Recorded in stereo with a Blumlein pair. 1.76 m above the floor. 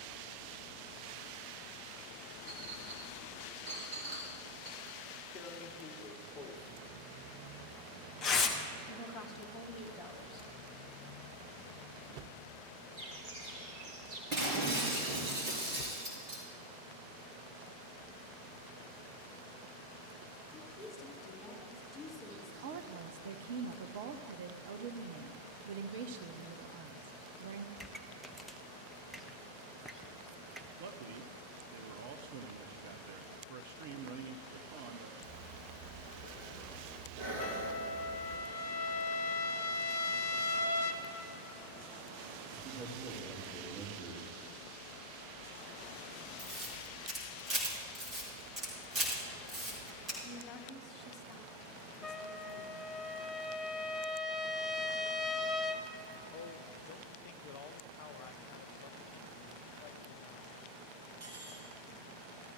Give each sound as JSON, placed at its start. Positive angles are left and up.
{"t": 2.5, "sound": "a clink", "azimuth_deg": -45, "distance_m": 3.0}
{"t": 5.3, "sound": "tearing paper", "azimuth_deg": 25, "distance_m": 1.5}
{"t": 8.9, "sound": "a woman speaking", "azimuth_deg": 20, "distance_m": 1.4}
{"t": 13.0, "sound": "a bird", "azimuth_deg": -40, "distance_m": 3.0}
{"t": 14.3, "sound": "breaking glass", "azimuth_deg": -35, "distance_m": 5.5}
{"t": 20.5, "sound": "a woman speaking", "azimuth_deg": 20, "distance_m": 4.0}
{"t": 22.6, "sound": "a woman speaking", "azimuth_deg": -50, "distance_m": 0.7}
{"t": 27.8, "sound": "a pop", "azimuth_deg": 0, "distance_m": 0.7}
{"t": 30.8, "sound": "a man speaking", "azimuth_deg": -55, "distance_m": 0.6}
{"t": 35.2, "sound": "breathing", "azimuth_deg": -45, "distance_m": 3.0}
{"t": 37.4, "sound": "a trumpet", "azimuth_deg": 50, "distance_m": 0.7}
{"t": 42.5, "sound": "a man speaking", "azimuth_deg": -30, "distance_m": 3.0}
{"t": 46.4, "sound": "a camera shutter", "azimuth_deg": -25, "distance_m": 4.0}
{"t": 50.2, "sound": "a woman speaking", "azimuth_deg": 45, "distance_m": 1.7}
{"t": 52.0, "sound": "a trumpet", "azimuth_deg": 0, "distance_m": 1.1}
{"t": 56.3, "sound": "a man speaking", "azimuth_deg": 50, "distance_m": 0.7}
{"t": 61.2, "sound": "cutlery clinking", "azimuth_deg": -60, "distance_m": 3.0}